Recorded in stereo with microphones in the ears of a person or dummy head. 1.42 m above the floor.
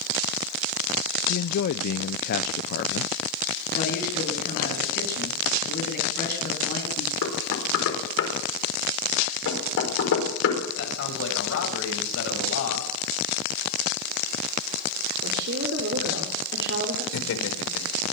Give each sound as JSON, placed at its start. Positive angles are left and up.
{"t": 1.3, "sound": "a man speaking", "side_deg": 50, "distance_m": 0.6}
{"t": 3.8, "sound": "a man speaking", "side_deg": 50, "distance_m": 9.5}
{"t": 7.2, "sound": "knocking", "side_deg": 65, "distance_m": 5.0}
{"t": 10.8, "sound": "a man speaking", "side_deg": 75, "distance_m": 8.0}
{"t": 15.2, "sound": "a woman speaking", "side_deg": -65, "distance_m": 3.5}
{"t": 17.1, "sound": "laughter", "side_deg": 80, "distance_m": 4.5}